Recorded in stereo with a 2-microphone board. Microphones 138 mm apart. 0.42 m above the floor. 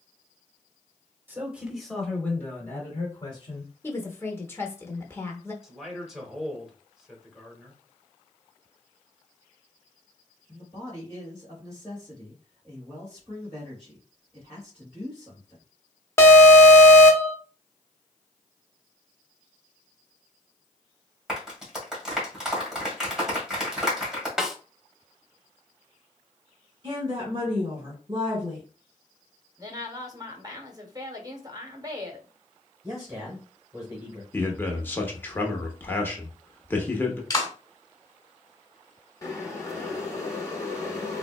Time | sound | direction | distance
1.3 | a man speaking | 15° right (ahead or behind) | 1.2 m
3.8 | a woman speaking | 20° left (ahead or behind) | 0.9 m
5.6 | a man speaking | centre (ahead or behind) | 1.4 m
10.5 | a man speaking | 15° left (ahead or behind) | 2.5 m
16.2 | an alarm | 20° left (ahead or behind) | 0.7 m
21.3 | a clap | 5° right (ahead or behind) | 1.9 m
24.4 | a snare drum | 5° right (ahead or behind) | 0.9 m
26.8 | a woman speaking | 30° right (ahead or behind) | 1.2 m
29.6 | a woman speaking | 25° right (ahead or behind) | 0.9 m
32.8 | a man speaking | 20° right (ahead or behind) | 1.1 m
34.3 | a man speaking | 15° left (ahead or behind) | 0.8 m
37.3 | a clap | 30° left (ahead or behind) | 1.4 m
39.2 | boiling | 25° left (ahead or behind) | 1.3 m